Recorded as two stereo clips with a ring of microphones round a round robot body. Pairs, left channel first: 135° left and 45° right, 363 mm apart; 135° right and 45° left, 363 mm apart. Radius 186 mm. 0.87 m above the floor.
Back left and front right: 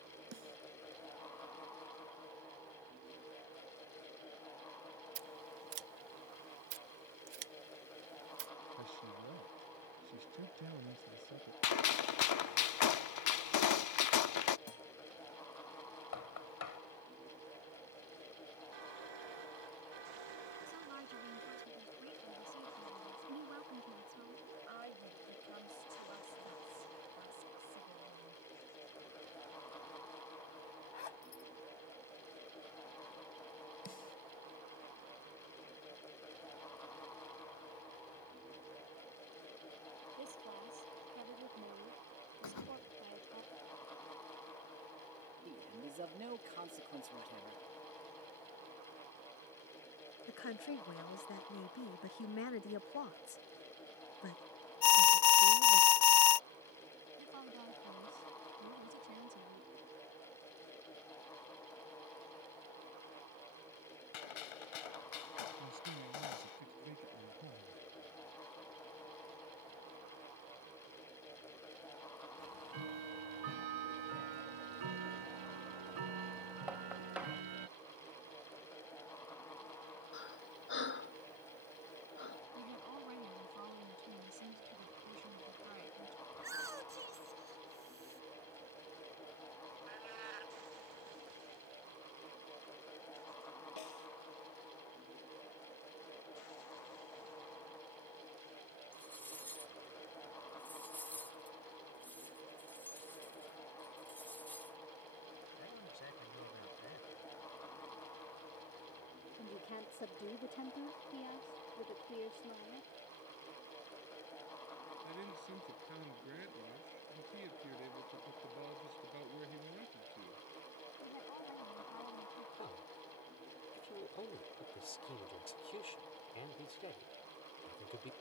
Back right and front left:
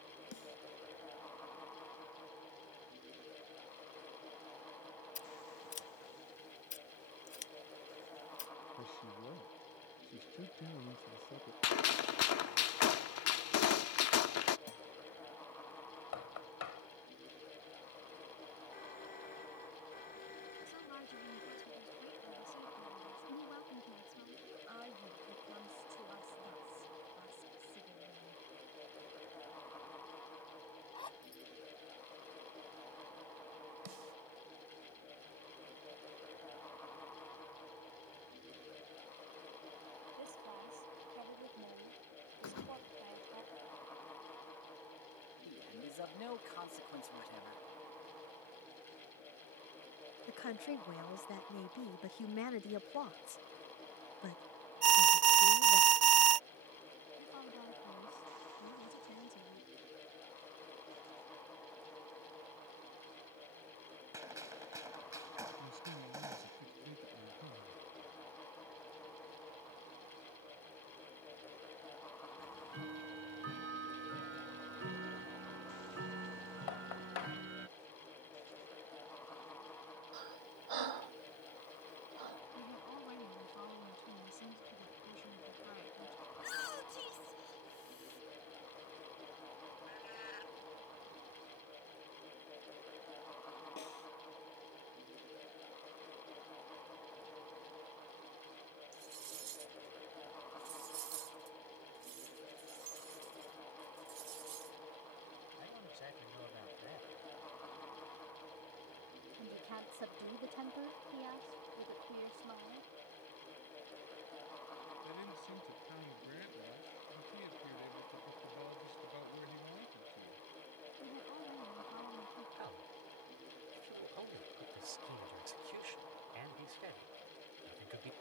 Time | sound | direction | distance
0.3 | a snare drum | 90° right | ?
5.2 | scissors | 70° right | ?
8.8 | a man speaking | 70° right | ?
11.6 | a gunshot | 175° left | ?
14.7 | a guitar | straight behind | ?
16.1 | knocking | straight behind | ?
18.7 | a buzzer | 65° right | ?
20.7 | a woman speaking | 95° right | ?
24.4 | a woman speaking | 40° right | ?
30.9 | a zipper | 145° left | ?
33.9 | a snare drum | 65° left | ?
40.2 | a woman speaking | 10° left | ?
42.4 | a thud | 175° left | ?
45.5 | a man speaking | 115° right | ?
50.3 | a woman speaking | 175° right | ?
54.8 | an alarm | 95° left | ?
57.2 | a woman speaking | 90° right | ?
64.1 | a gunshot | 125° left | ?
65.6 | a man speaking | 5° right | ?
72.4 | ticking | 15° right | ?
76.7 | knocking | 130° right | ?
80.1 | breathing | 75° left | ?
82.5 | a woman speaking | 90° right | ?
86.3 | a shout | 125° right | ?
89.9 | a cat meowing | 70° right | ?
93.8 | a snare drum | 160° left | ?
98.9 | cutlery clinking | 50° left | ?
105.6 | a man speaking | 170° right | ?
109.4 | a woman speaking | 65° left | ?
115.0 | a man speaking | 105° right | ?
121.0 | a woman speaking | 165° left | ?
122.5 | a man speaking | 60° left | ?